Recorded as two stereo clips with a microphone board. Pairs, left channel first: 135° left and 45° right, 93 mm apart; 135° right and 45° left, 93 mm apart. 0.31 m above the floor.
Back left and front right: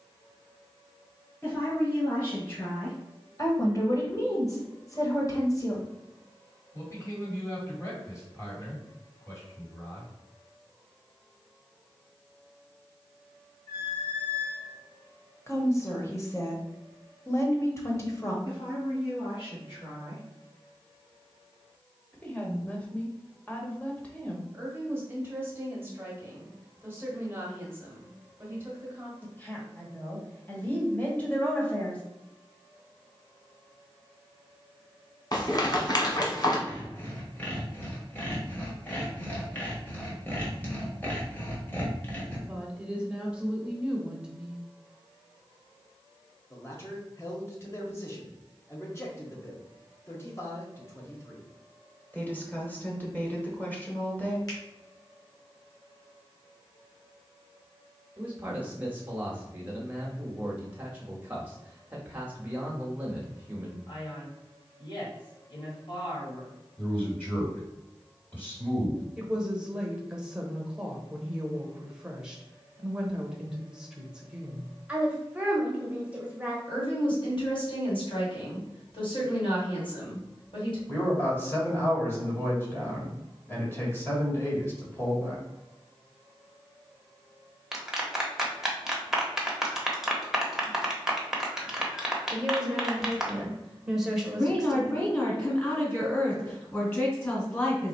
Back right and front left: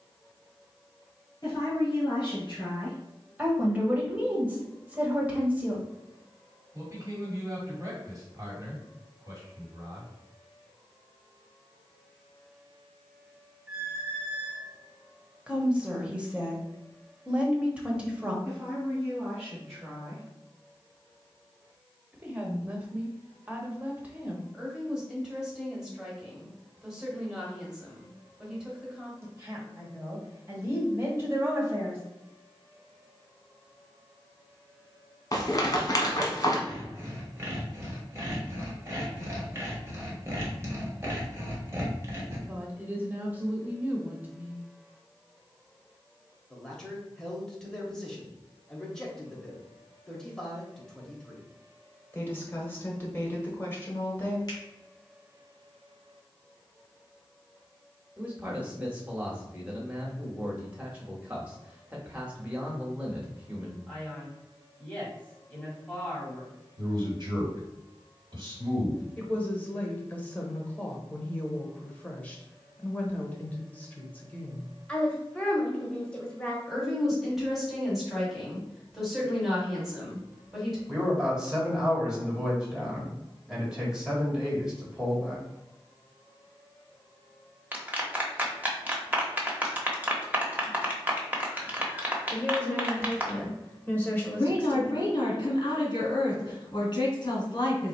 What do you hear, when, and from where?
1.4 s a woman speaking: 165° right, 2 m
3.4 s a woman speaking: 110° left, 1.2 m
6.7 s a man speaking: 85° left, 2.0 m
13.7 s a squeak: 120° left, 1.8 m
15.5 s a woman speaking: 110° left, 0.9 m
18.4 s a woman speaking: 135° left, 1.7 m
22.1 s a woman speaking: 90° left, 0.9 m
24.5 s a woman speaking: 30° right, 1.4 m
29.2 s a woman speaking: 80° left, 1.4 m
35.3 s a rattle: straight behind, 1.0 m
36.7 s sawing: 80° left, 1.2 m
42.5 s a woman speaking: 10° left, 0.9 m
46.5 s a man speaking: 150° left, 1.1 m
52.1 s a woman speaking: 170° right, 1.2 m
54.5 s a finger snap: 175° right, 1.8 m
58.2 s a man speaking: 5° right, 0.9 m
63.9 s a man speaking: 150° left, 1.9 m
66.8 s a man speaking: 65° left, 1.9 m
69.2 s a woman speaking: 105° right, 0.9 m
74.9 s a woman speaking: 85° right, 1.0 m
76.7 s a woman speaking: 135° left, 2.0 m
80.9 s a man speaking: 110° left, 1.6 m
87.7 s a clap: 25° left, 0.9 m
92.3 s a woman speaking: 115° right, 0.9 m
94.3 s a woman speaking: 165° right, 2.0 m